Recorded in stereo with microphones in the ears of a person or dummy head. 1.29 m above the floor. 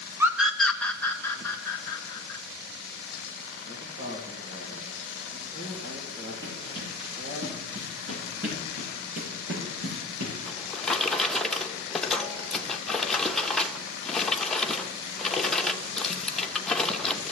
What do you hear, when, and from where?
0.2 s a scream: 10° right (ahead or behind), 0.5 m; by 2.4 s 20° left (ahead or behind), 1.7 m
3.7 s a man speaking: 35° right (ahead or behind), 2 m
6.4 s running footsteps: 60° right (ahead or behind), 4.5 m; by 10.3 s 70° right (ahead or behind), 4.5 m
10.5 s a drawer: 5° left (ahead or behind), 0.8 m